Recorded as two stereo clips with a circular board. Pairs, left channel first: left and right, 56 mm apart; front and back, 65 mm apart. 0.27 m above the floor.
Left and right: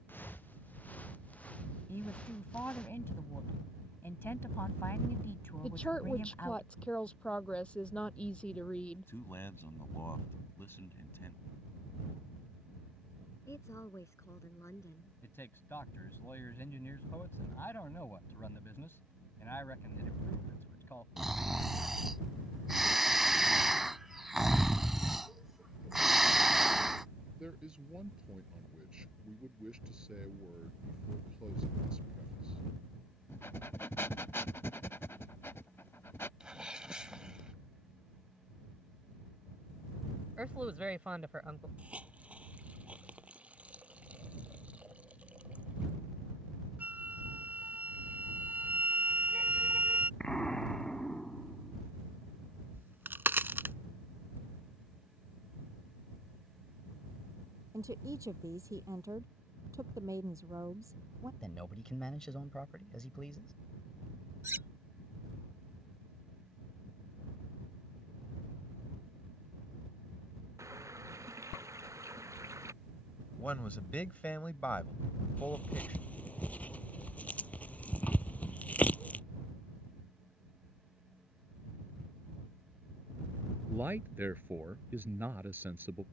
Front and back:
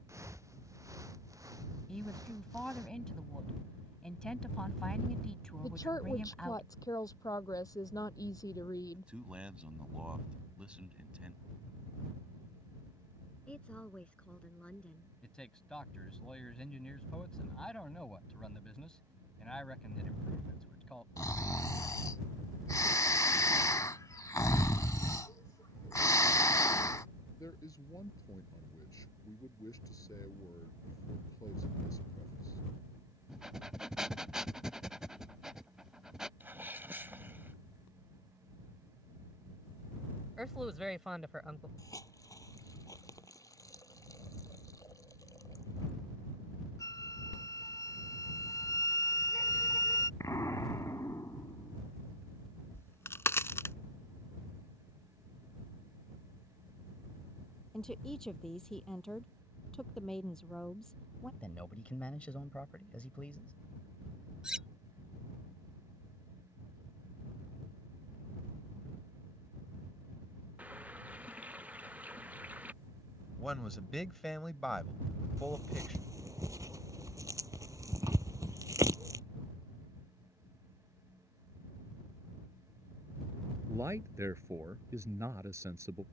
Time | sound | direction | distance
0.1 | footsteps | 140° left | ?
1.9 | a woman speaking | 75° left | ?
5.6 | a woman speaking | 20° left | ?
8.9 | a man speaking | 115° left | ?
13.5 | a woman speaking | 70° left | ?
15.2 | a man speaking | 75° left | ?
21.2 | snoring | 5° right | ?
27.4 | a man speaking | 15° right | ?
33.3 | breathing | 105° left | ?
36.4 | a sneeze | 155° right | ?
40.4 | a man speaking | 105° right | ?
41.8 | a hiss | 25° right | ?
46.8 | a flute | 30° right | ?
50.2 | an explosion | 15° left | ?
52.7 | a crack | 45° right | ?
57.7 | a woman speaking | 80° right | ?
61.4 | a man speaking | 30° left | ?
64.4 | cutlery clinking | 105° right | ?
70.6 | a running tap | 115° right | ?
73.4 | a man speaking | 80° left | ?
75.4 | tearing paper | 150° left | ?
83.7 | a man speaking | 145° right | ?